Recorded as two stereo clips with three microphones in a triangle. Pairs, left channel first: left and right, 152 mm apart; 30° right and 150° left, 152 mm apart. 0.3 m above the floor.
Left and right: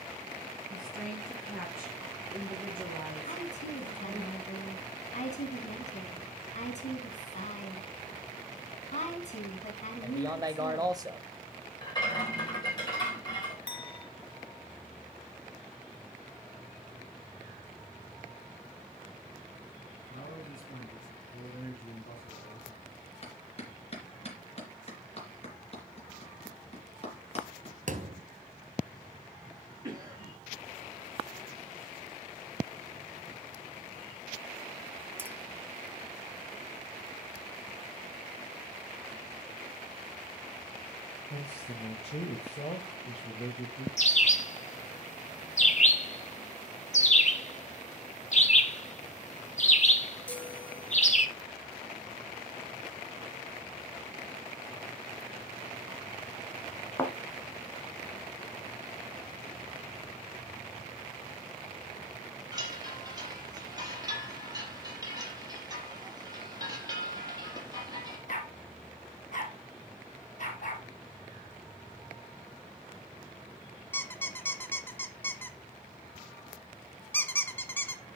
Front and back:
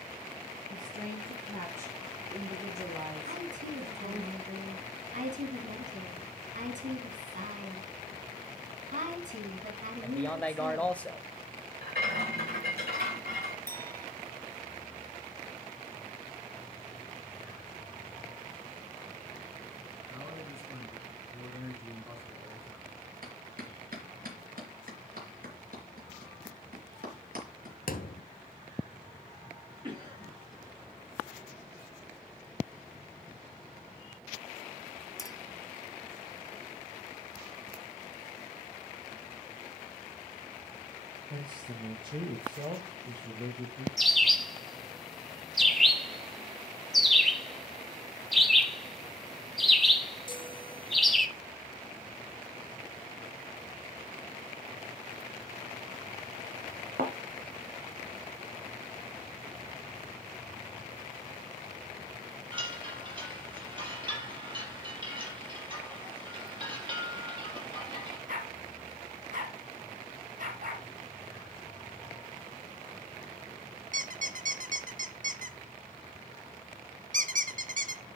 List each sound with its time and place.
0.7 s a woman speaking: straight behind, 6.5 m; by 4.3 s 165° right, 5 m
3.3 s a woman speaking: 125° left, 3 m
10.0 s a man speaking: 100° right, 1.0 m
11.8 s a rattle: 155° left, 4.5 m
13.7 s a clink: 5° right, 2.5 m
20.1 s a man speaking: 75° left, 4 m
23.2 s a clap: 135° left, 3.5 m
27.9 s a thud: 55° right, 1.3 m
29.8 s a cough: 155° right, 4.5 m
35.2 s a clink: 35° right, 0.8 m
41.3 s a man speaking: 110° left, 1.3 m
44.0 s a bird: 60° left, 0.9 m
50.3 s a chime: 15° left, 0.8 m
57.0 s a thud: 165° left, 1.7 m
62.5 s a chime: 155° right, 4 m
68.3 s a dog barking: 125° left, 3.5 m
73.9 s a squeak: 165° left, 0.7 m